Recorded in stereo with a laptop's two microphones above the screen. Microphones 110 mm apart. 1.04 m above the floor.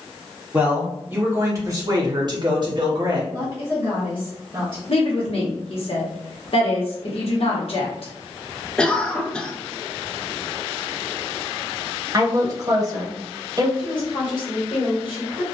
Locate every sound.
0.5 s a man speaking: 15° right (ahead or behind), 1.2 m; by 3.2 s 40° right (ahead or behind), 0.9 m
3.3 s a woman speaking: 25° right (ahead or behind), 0.9 m
4.9 s a woman speaking: 60° left (ahead or behind), 0.9 m
8.8 s a cough: 10° left (ahead or behind), 0.5 m
12.1 s a woman speaking: 35° right (ahead or behind), 1.0 m
13.8 s a woman speaking: 50° left (ahead or behind), 1.2 m